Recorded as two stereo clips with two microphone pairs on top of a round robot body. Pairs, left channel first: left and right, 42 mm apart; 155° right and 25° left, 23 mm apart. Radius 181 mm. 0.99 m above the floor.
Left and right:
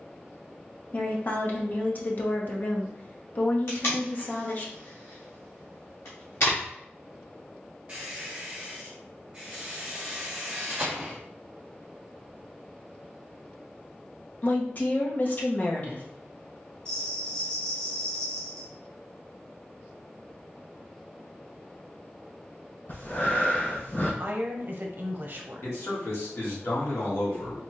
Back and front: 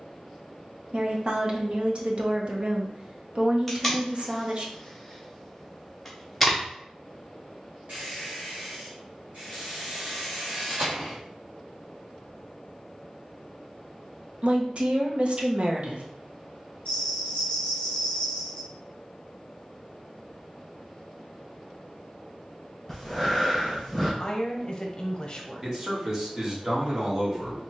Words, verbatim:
Mary followed him nearly to the door of the room, but when he turned he saw that she My dear Mister Meredith, iron is an English word. Its surface is dotted all over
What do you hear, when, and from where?
0.9 s a woman speaking: 50° left, 1.2 m
3.7 s tape being pulled: 115° left, 0.7 m
7.9 s a squeak: 20° right, 0.7 m
14.4 s a woman speaking: 50° left, 1.1 m
16.9 s a bell: 155° left, 0.6 m
22.9 s breathing: 125° left, 2 m
24.2 s a woman speaking: 105° right, 1.1 m
25.6 s a man speaking: 90° left, 1.7 m